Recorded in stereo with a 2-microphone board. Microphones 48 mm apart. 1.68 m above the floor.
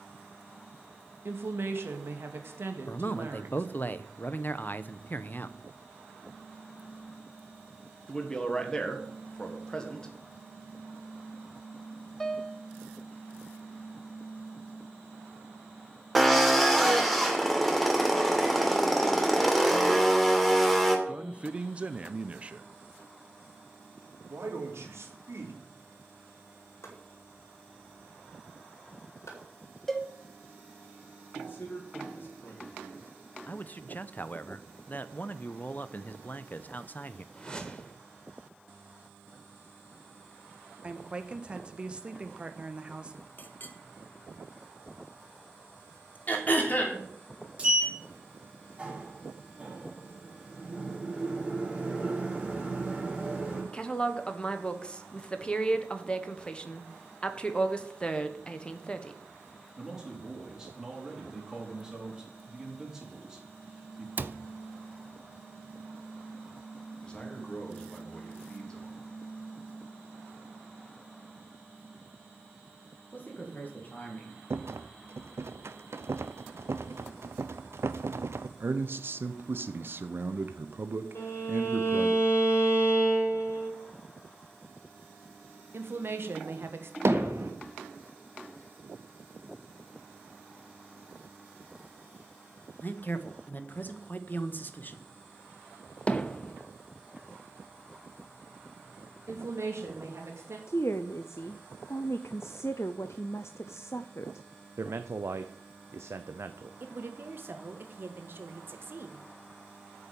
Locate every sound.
1.2 s a woman speaking: 55° right (ahead or behind), 1.8 m
2.9 s a man speaking: 45° left (ahead or behind), 0.7 m
8.1 s a man speaking: 15° left (ahead or behind), 1.7 m
12.2 s a piano: 10° left (ahead or behind), 0.5 m
16.1 s a drill: centre (ahead or behind), 2 m
21.1 s a man speaking: 25° right (ahead or behind), 0.5 m
24.3 s a man speaking: 70° right (ahead or behind), 3 m
26.8 s chopping: 85° left, 5 m
29.9 s a cowbell: 5° left (ahead or behind), 1.3 m
31.4 s a man speaking: 50° left (ahead or behind), 1.7 m
33.5 s a man speaking: 40° left (ahead or behind), 0.7 m
37.3 s a whoosh: 20° left (ahead or behind), 1.5 m
40.8 s a woman speaking: 20° right (ahead or behind), 1.1 m
43.4 s a clink: 45° left (ahead or behind), 1.4 m
46.3 s throat clearing: 40° left (ahead or behind), 2.5 m
47.6 s a sliding door: 25° right (ahead or behind), 3.5 m
53.7 s a woman speaking: 20° left (ahead or behind), 1.3 m
59.8 s a man speaking: 5° right (ahead or behind), 3 m
64.2 s a cupboard door: 45° right (ahead or behind), 0.6 m
67.0 s a man speaking: 20° left (ahead or behind), 3 m
73.1 s a man speaking: 40° left (ahead or behind), 2.5 m
74.5 s a rattle: 65° right (ahead or behind), 0.7 m
78.6 s a man speaking: 50° right (ahead or behind), 0.8 m
81.2 s a violin: 75° left (ahead or behind), 5.5 m
85.7 s a woman speaking: 60° right (ahead or behind), 1.7 m
87.0 s hammering: 65° right (ahead or behind), 1.7 m
92.8 s a woman speaking: 45° left (ahead or behind), 1.2 m
96.1 s hammering: 25° left (ahead or behind), 1.0 m
99.3 s a woman speaking: 80° right, 2.5 m
100.7 s a woman speaking: 75° left (ahead or behind), 0.5 m
104.8 s a man speaking: 70° right (ahead or behind), 0.6 m
106.8 s a woman speaking: 55° right (ahead or behind), 1.6 m